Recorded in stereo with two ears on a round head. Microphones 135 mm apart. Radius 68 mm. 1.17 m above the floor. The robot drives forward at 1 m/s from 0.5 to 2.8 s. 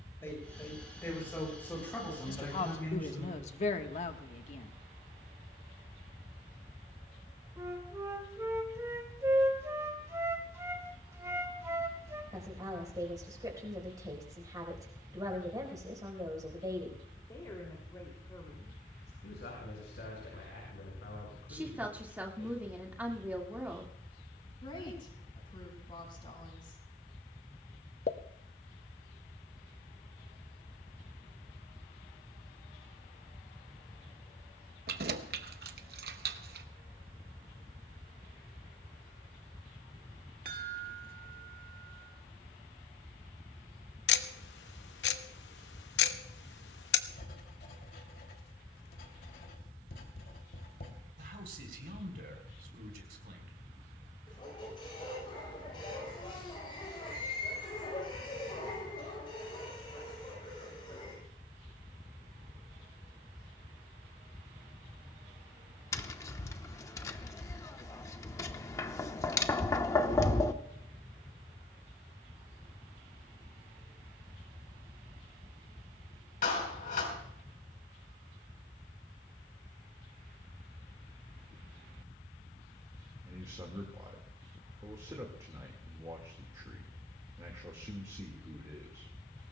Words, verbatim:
Mister Hobbs blew his nose very loudly again. Cousin Alice gave us descriptions of their tastes and habits, dwelling with emphasis on those of the baby. They are in a great hurry. Susan was astonished at my accent and found out She felt herself moving in an unreal world. Great, approved Bob Stallings. The house is yonder, Scrooge exclaimed. And his son replied, I will sit up tonight and watch the tree, and I shall soon see who it is.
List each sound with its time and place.
0.2 s a man speaking: 15° left (ahead or behind), 7 m
2.2 s a woman speaking: 35° left (ahead or behind), 1.7 m; by 4.7 s 45° left (ahead or behind), 1.3 m
7.6 s a flute: 20° right (ahead or behind), 2.5 m
12.3 s a woman speaking: 25° right (ahead or behind), 4 m
17.3 s a woman speaking: 25° left (ahead or behind), 2.5 m
19.2 s a man speaking: 75° left (ahead or behind), 5 m
21.5 s a woman speaking: 10° right (ahead or behind), 1.9 m
24.6 s a woman speaking: 35° left (ahead or behind), 5 m
28.1 s a pop: 50° left (ahead or behind), 0.6 m
34.9 s keys jangling: 70° right (ahead or behind), 0.9 m
40.5 s a chime: 70° right (ahead or behind), 1.9 m
44.1 s ticking: 80° left, 0.9 m
47.1 s writing: 65° left (ahead or behind), 3 m
51.2 s a man speaking: 65° right (ahead or behind), 3.5 m
54.3 s a squeak: 35° left (ahead or behind), 8 m
65.9 s tapping: 20° left (ahead or behind), 0.9 m
76.4 s a clap: 55° left (ahead or behind), 4 m
83.2 s a man speaking: 25° right (ahead or behind), 1.8 m